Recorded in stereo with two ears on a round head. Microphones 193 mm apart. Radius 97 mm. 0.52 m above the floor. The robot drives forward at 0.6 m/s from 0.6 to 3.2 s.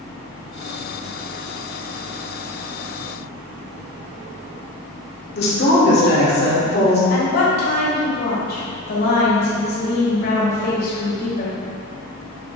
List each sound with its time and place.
5.3 s a woman speaking: 50° left (ahead or behind), 1.5 m
7.1 s a woman speaking: 45° left (ahead or behind), 1.9 m